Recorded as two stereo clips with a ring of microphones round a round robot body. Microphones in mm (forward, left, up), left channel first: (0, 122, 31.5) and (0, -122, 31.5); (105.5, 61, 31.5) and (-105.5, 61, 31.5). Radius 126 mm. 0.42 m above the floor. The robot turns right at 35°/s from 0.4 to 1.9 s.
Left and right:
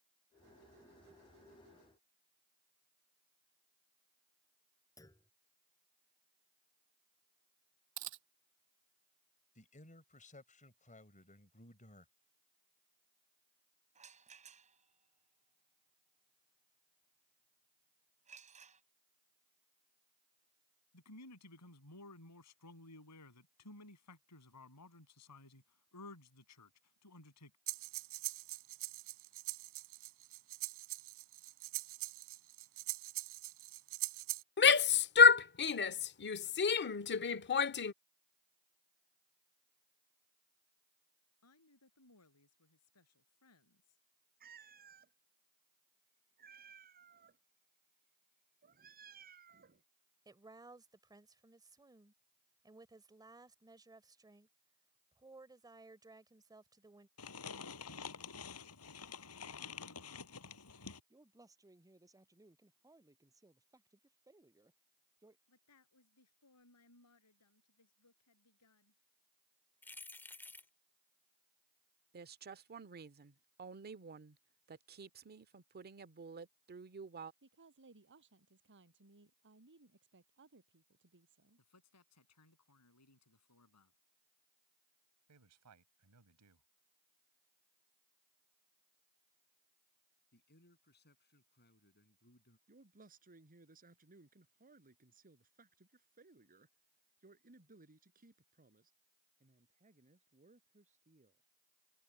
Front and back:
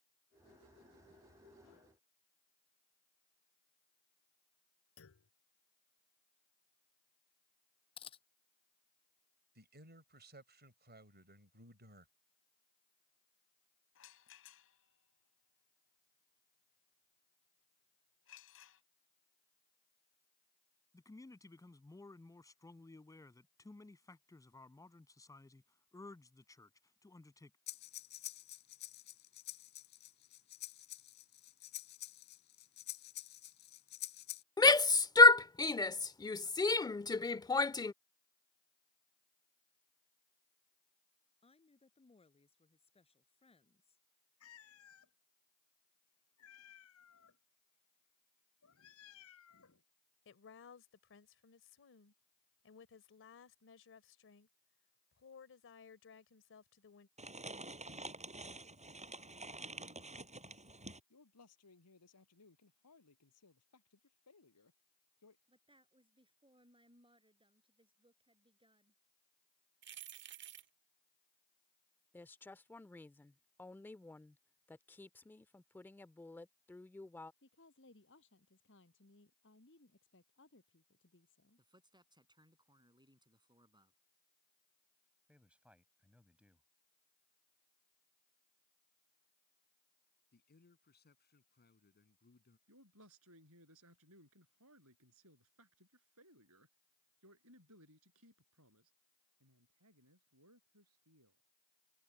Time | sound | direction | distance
5.0 | a clunk | 15° left | ?
8.0 | a camera shutter | 70° right | ?
9.6 | a man speaking | 145° left | ?
13.9 | a rattle | 30° right | ?
20.9 | a man speaking | 75° left | ?
27.7 | breathing | 50° right | ?
34.6 | a shout | 65° left | ?
41.4 | a woman speaking | 65° left | ?
44.4 | a cat meowing | 35° right | ?
50.2 | a woman speaking | 15° right | ?
57.2 | crumpling | 120° left | ?
61.1 | a man speaking | 15° right | ?
65.5 | a woman speaking | 115° left | ?
69.8 | keys jangling | 170° left | ?
72.1 | a woman speaking | 75° right | ?
77.4 | a woman speaking | 45° right | ?
81.6 | a man speaking | 110° left | ?
85.3 | a man speaking | 95° right | ?
90.3 | a man speaking | 40° left | ?
92.7 | a man speaking | 145° right | ?
99.4 | a man speaking | 150° right | ?